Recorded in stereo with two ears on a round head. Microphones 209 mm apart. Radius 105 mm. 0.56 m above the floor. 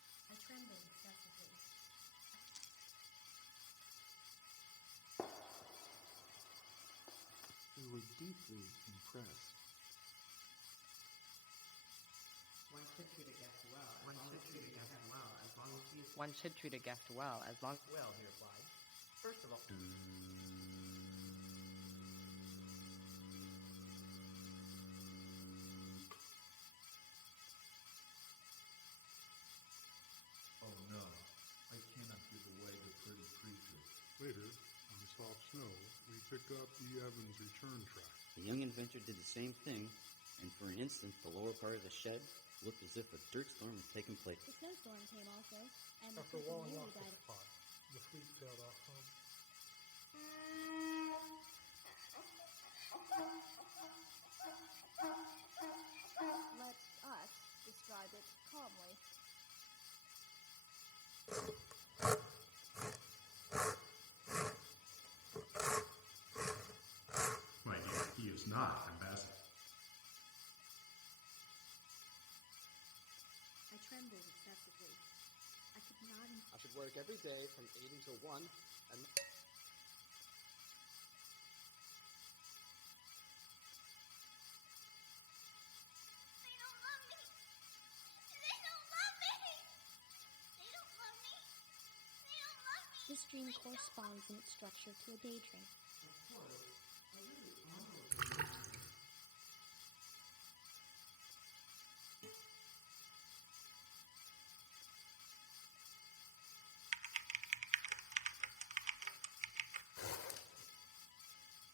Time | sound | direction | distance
0.3 | a woman speaking | 55° left (ahead or behind) | 3 m
2.5 | crumpling | 5° left (ahead or behind) | 6 m
5.2 | a gunshot | 5° left (ahead or behind) | 1.2 m
7.8 | a woman speaking | 20° left (ahead or behind) | 1.4 m
12.7 | a man speaking | 15° left (ahead or behind) | 6 m
14.0 | a man speaking | 70° right (ahead or behind) | 7 m
16.2 | a man speaking | 5° right (ahead or behind) | 0.6 m
17.9 | a man speaking | 65° left (ahead or behind) | 2.5 m
19.7 | singing | 60° left (ahead or behind) | 2 m
26.1 | a snare drum | 70° left (ahead or behind) | 2 m
30.6 | a man speaking | 60° right (ahead or behind) | 3.5 m
34.2 | a man speaking | 45° left (ahead or behind) | 1.6 m
38.4 | a man speaking | 30° right (ahead or behind) | 1.1 m
44.5 | a woman speaking | 25° right (ahead or behind) | 0.7 m
46.2 | a man speaking | 10° right (ahead or behind) | 2.5 m
50.1 | a shout | 40° left (ahead or behind) | 2 m
56.5 | a woman speaking | 15° right (ahead or behind) | 1.1 m
61.3 | sawing | centre (ahead or behind) | 1.0 m
67.7 | a man speaking | 70° left (ahead or behind) | 7 m
73.7 | a woman speaking | 45° left (ahead or behind) | 1.5 m
76.5 | a man speaking | 20° right (ahead or behind) | 1.4 m
79.2 | dishes clattering | 35° right (ahead or behind) | 1.0 m
86.4 | crying | 45° left (ahead or behind) | 1.6 m
93.1 | a woman speaking | 20° right (ahead or behind) | 0.8 m
96.0 | a woman speaking | 75° left (ahead or behind) | 9 m
98.1 | a splash | 40° right (ahead or behind) | 2.0 m
102.2 | a guitar | 45° right (ahead or behind) | 4.5 m
106.9 | typing on a keyboard | 30° right (ahead or behind) | 0.9 m
110.0 | a zipper | 60° left (ahead or behind) | 2.5 m